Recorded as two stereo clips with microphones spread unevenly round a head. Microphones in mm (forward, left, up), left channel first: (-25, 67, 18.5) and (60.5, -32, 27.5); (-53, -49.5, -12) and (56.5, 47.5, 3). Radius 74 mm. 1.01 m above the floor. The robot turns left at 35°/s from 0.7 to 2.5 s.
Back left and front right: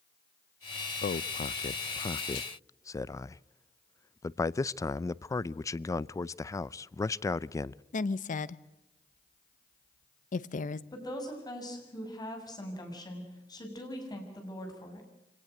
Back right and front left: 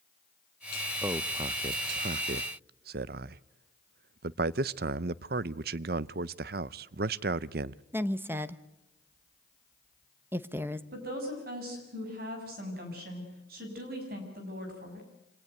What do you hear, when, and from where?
1.0 s a man speaking: 120° left, 0.5 m; by 7.8 s 65° left, 0.5 m
7.9 s a woman speaking: 120° left, 0.9 m
10.9 s a woman speaking: 70° left, 6.5 m